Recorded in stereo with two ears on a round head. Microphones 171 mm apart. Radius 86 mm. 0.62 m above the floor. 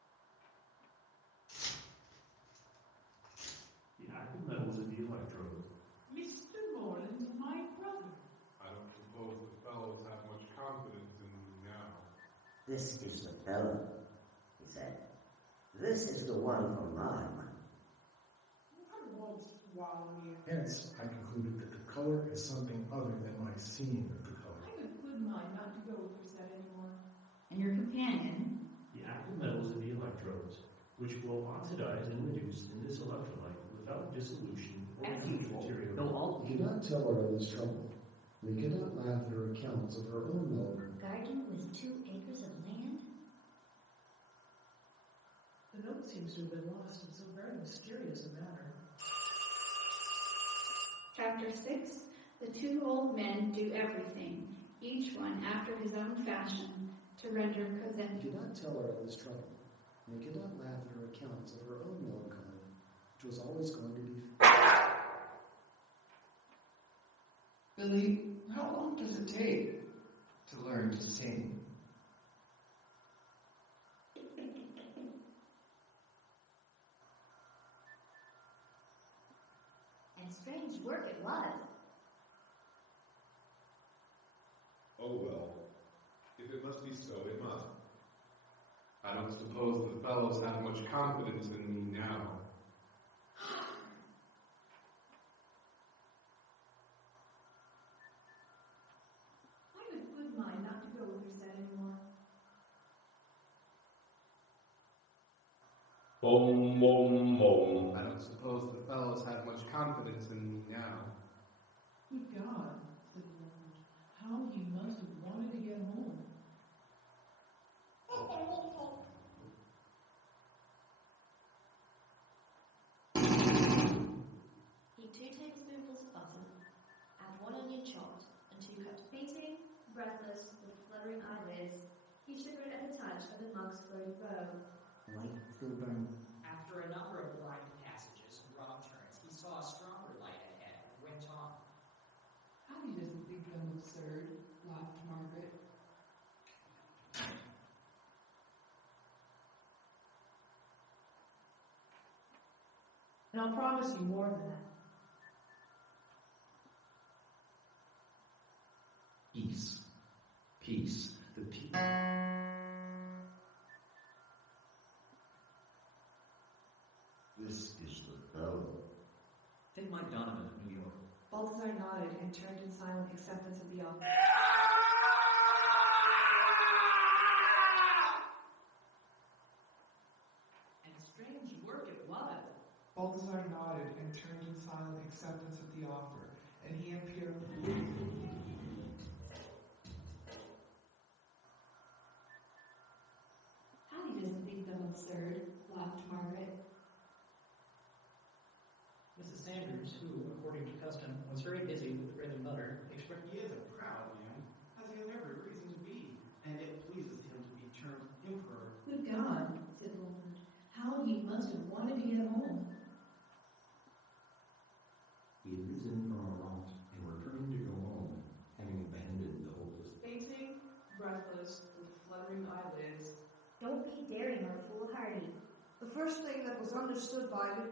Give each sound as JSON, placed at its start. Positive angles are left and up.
{"t": 1.5, "sound": "keys jangling", "side_deg": 70, "distance_m": 1.5}
{"t": 4.0, "sound": "a man speaking", "side_deg": -15, "distance_m": 1.0}
{"t": 6.1, "sound": "a woman speaking", "side_deg": -65, "distance_m": 1.6}
{"t": 8.6, "sound": "a man speaking", "side_deg": 10, "distance_m": 0.9}
{"t": 12.7, "sound": "a man speaking", "side_deg": -15, "distance_m": 0.8}
{"t": 18.7, "sound": "a woman speaking", "side_deg": 15, "distance_m": 1.1}
{"t": 20.5, "sound": "a man speaking", "side_deg": 15, "distance_m": 0.9}
{"t": 24.6, "sound": "a woman speaking", "side_deg": -25, "distance_m": 1.2}
{"t": 27.5, "sound": "a woman speaking", "side_deg": 40, "distance_m": 0.7}
{"t": 28.9, "sound": "a man speaking", "side_deg": -60, "distance_m": 1.8}
{"t": 35.0, "sound": "a man speaking", "side_deg": 10, "distance_m": 0.6}
{"t": 36.4, "sound": "a man speaking", "side_deg": -25, "distance_m": 0.7}
{"t": 40.9, "sound": "a woman speaking", "side_deg": -30, "distance_m": 0.7}
{"t": 45.7, "sound": "a woman speaking", "side_deg": -5, "distance_m": 0.9}
{"t": 49.0, "sound": "a phone ringing", "side_deg": 45, "distance_m": 1.8}
{"t": 51.1, "sound": "a woman speaking", "side_deg": -50, "distance_m": 1.6}
{"t": 58.1, "sound": "a man speaking", "side_deg": 0, "distance_m": 0.7}
{"t": 64.4, "sound": "a dog barking", "side_deg": -60, "distance_m": 0.9}
{"t": 67.8, "sound": "a woman speaking", "side_deg": 25, "distance_m": 1.0}
{"t": 74.2, "sound": "knocking", "side_deg": -35, "distance_m": 1.2}
{"t": 80.2, "sound": "a woman speaking", "side_deg": 15, "distance_m": 0.5}
{"t": 85.0, "sound": "a man speaking", "side_deg": 40, "distance_m": 0.8}
{"t": 89.0, "sound": "a man speaking", "side_deg": -45, "distance_m": 1.0}
{"t": 93.3, "sound": "a gasp", "side_deg": 60, "distance_m": 0.9}
{"t": 99.7, "sound": "a woman speaking", "side_deg": -30, "distance_m": 1.0}
{"t": 106.2, "sound": "singing", "side_deg": 60, "distance_m": 0.8}
{"t": 107.9, "sound": "a man speaking", "side_deg": 20, "distance_m": 0.6}
{"t": 112.1, "sound": "a woman speaking", "side_deg": -50, "distance_m": 1.6}
{"t": 118.1, "sound": "a child speaking", "side_deg": 35, "distance_m": 1.7}
{"t": 123.2, "sound": "a drill", "side_deg": -20, "distance_m": 1.0}
{"t": 125.0, "sound": "a woman speaking", "side_deg": -25, "distance_m": 0.8}
{"t": 129.1, "sound": "a woman speaking", "side_deg": 65, "distance_m": 2.0}
{"t": 135.1, "sound": "a man speaking", "side_deg": -15, "distance_m": 0.5}
{"t": 136.4, "sound": "a man speaking", "side_deg": 55, "distance_m": 1.3}
{"t": 142.6, "sound": "a woman speaking", "side_deg": 50, "distance_m": 1.8}
{"t": 146.5, "sound": "a microwave", "side_deg": 50, "distance_m": 1.2}
{"t": 153.3, "sound": "a woman speaking", "side_deg": 20, "distance_m": 0.5}
{"t": 159.3, "sound": "a man speaking", "side_deg": -55, "distance_m": 1.0}
{"t": 161.7, "sound": "a guitar", "side_deg": -70, "distance_m": 1.0}
{"t": 167.4, "sound": "a man speaking", "side_deg": -35, "distance_m": 0.9}
{"t": 169.8, "sound": "a man speaking", "side_deg": 35, "distance_m": 0.6}
{"t": 171.3, "sound": "a woman speaking", "side_deg": -30, "distance_m": 1.5}
{"t": 174.0, "sound": "a scream", "side_deg": -10, "distance_m": 1.4}
{"t": 180.8, "sound": "a woman speaking", "side_deg": -60, "distance_m": 1.1}
{"t": 182.9, "sound": "a woman speaking", "side_deg": 15, "distance_m": 1.6}
{"t": 187.4, "sound": "a child speaking", "side_deg": 35, "distance_m": 0.8}
{"t": 189.0, "sound": "a man speaking", "side_deg": 15, "distance_m": 0.8}
{"t": 193.9, "sound": "a woman speaking", "side_deg": 30, "distance_m": 1.1}
{"t": 199.2, "sound": "a man speaking", "side_deg": 50, "distance_m": 1.4}
{"t": 203.2, "sound": "a man speaking", "side_deg": 60, "distance_m": 1.8}
{"t": 208.9, "sound": "a woman speaking", "side_deg": -60, "distance_m": 1.4}
{"t": 215.4, "sound": "a man speaking", "side_deg": 35, "distance_m": 0.8}
{"t": 220.0, "sound": "a woman speaking", "side_deg": 65, "distance_m": 1.7}
{"t": 223.6, "sound": "a woman speaking", "side_deg": -15, "distance_m": 0.6}
{"t": 225.8, "sound": "a woman speaking", "side_deg": -20, "distance_m": 0.6}